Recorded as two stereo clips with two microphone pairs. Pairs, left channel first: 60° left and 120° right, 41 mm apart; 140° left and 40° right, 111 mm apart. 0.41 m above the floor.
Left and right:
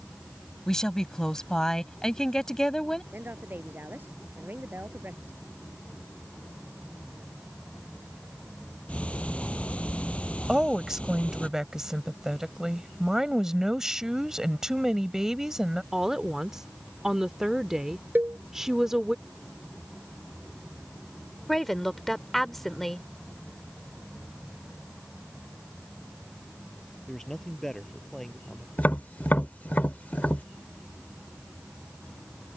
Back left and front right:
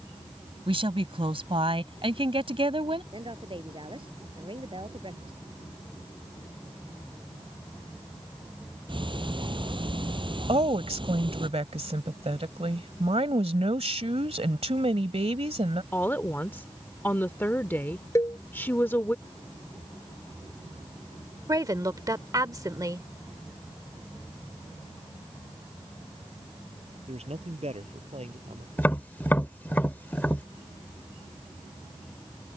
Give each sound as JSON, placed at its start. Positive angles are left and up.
{"t": 0.7, "sound": "a woman speaking", "azimuth_deg": -15}
{"t": 3.1, "sound": "a woman speaking", "azimuth_deg": -80}
{"t": 8.9, "sound": "ticking", "azimuth_deg": 0}
{"t": 10.5, "sound": "a woman speaking", "azimuth_deg": -45}
{"t": 15.9, "sound": "a woman speaking", "azimuth_deg": -175}
{"t": 18.1, "sound": "a cowbell", "azimuth_deg": -155}
{"t": 21.5, "sound": "a woman speaking", "azimuth_deg": -20}
{"t": 27.1, "sound": "a man speaking", "azimuth_deg": -20}
{"t": 28.8, "sound": "tapping", "azimuth_deg": 70}